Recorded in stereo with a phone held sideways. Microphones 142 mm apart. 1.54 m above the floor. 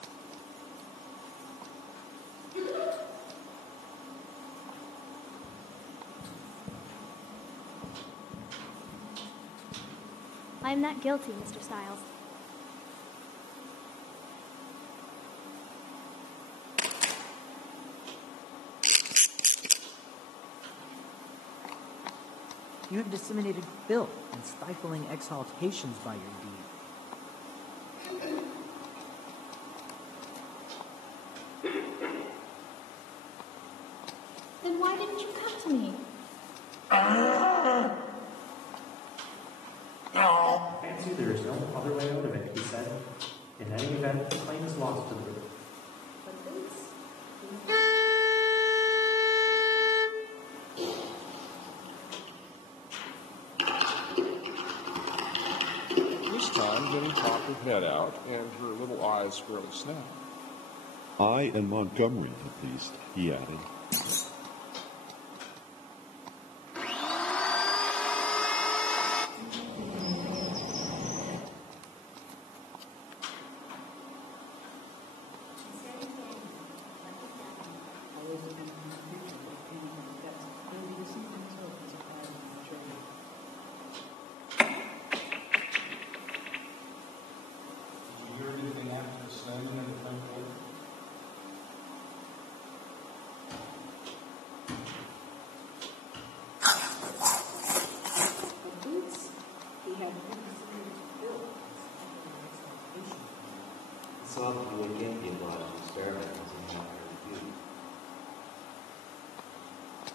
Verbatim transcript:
I am not guilty, Mister Styles. You have disseminated filth and stifling exaltations by your deed. Then why didn't you come to me? Fancy there is no other way out of it, he said. In any event, the claim is lost to the river. But this... This time, Jenny popped her head out, and her little eyes fairly snapped. I and Montgomery, at least, he added. Saw that you would get the obliged experiment as a matter of duty.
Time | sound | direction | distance
2.5 | a giggle | 60° right (ahead or behind) | 8.5 m
5.4 | tapping | 55° right (ahead or behind) | 2 m
10.6 | a woman speaking | 5° right (ahead or behind) | 0.9 m
16.8 | tearing paper | 70° right (ahead or behind) | 2 m
18.8 | a camera shutter | 75° right (ahead or behind) | 0.6 m
22.9 | a man speaking | 5° right (ahead or behind) | 0.7 m
28.0 | throat clearing | 85° left | 6 m
31.6 | a cough | 10° left (ahead or behind) | 5 m
34.6 | a woman speaking | 50° left (ahead or behind) | 2.5 m
36.9 | a shout | 50° left (ahead or behind) | 2.5 m
40.7 | a man speaking | 10° left (ahead or behind) | 4 m
44.3 | a snare drum | 60° right (ahead or behind) | 3 m
46.2 | a woman speaking | 15° right (ahead or behind) | 6.5 m
47.7 | a violin | 25° right (ahead or behind) | 1.0 m
50.8 | typing on a keyboard | 50° right (ahead or behind) | 6 m
56.3 | a man speaking | 50° left (ahead or behind) | 1.1 m
61.2 | a man speaking | 70° right (ahead or behind) | 0.7 m
63.9 | a clunk | 20° left (ahead or behind) | 0.8 m
66.8 | a blender | 10° left (ahead or behind) | 1.2 m
69.4 | a bird | 65° right (ahead or behind) | 3.5 m
75.6 | a woman speaking | 5° left (ahead or behind) | 8 m
78.2 | a man speaking | 85° right | 3.5 m
84.6 | a crack | 5° right (ahead or behind) | 2 m
88.1 | a man speaking | 40° right (ahead or behind) | 7.5 m
93.5 | an alarm clock | 5° left (ahead or behind) | 8.5 m
96.6 | chewing | 15° right (ahead or behind) | 1.3 m
98.6 | a woman speaking | 50° right (ahead or behind) | 3.5 m
100.2 | a man speaking | 85° right | 6 m
104.2 | a man speaking | 60° left (ahead or behind) | 6 m